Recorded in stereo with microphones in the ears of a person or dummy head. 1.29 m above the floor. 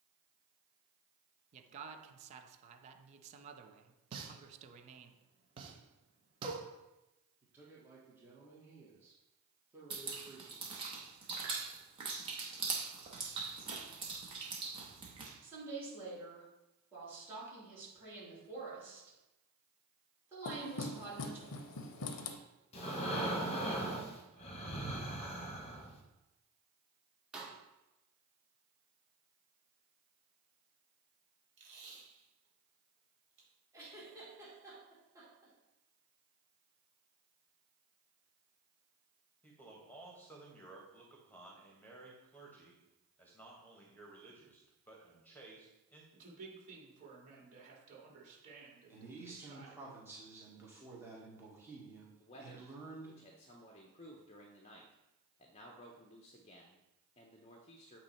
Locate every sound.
1.5 s a man speaking: 35° right (ahead or behind), 0.6 m
4.1 s a pop: 25° right (ahead or behind), 1.3 m
7.4 s a man speaking: 10° right (ahead or behind), 1.4 m
9.9 s dripping: 30° right (ahead or behind), 0.8 m
15.4 s a woman speaking: 10° right (ahead or behind), 3.5 m
20.4 s knocking: 70° left (ahead or behind), 0.7 m
22.7 s breathing: 30° left (ahead or behind), 1.2 m
27.3 s a pop: centre (ahead or behind), 1.3 m
31.6 s tape being pulled: 35° right (ahead or behind), 3 m
33.7 s a giggle: 20° right (ahead or behind), 2.5 m
39.4 s a man speaking: 10° left (ahead or behind), 1.7 m
46.1 s a man speaking: 40° right (ahead or behind), 2.5 m
48.9 s a man speaking: 15° right (ahead or behind), 1.8 m
52.2 s a man speaking: 35° left (ahead or behind), 0.7 m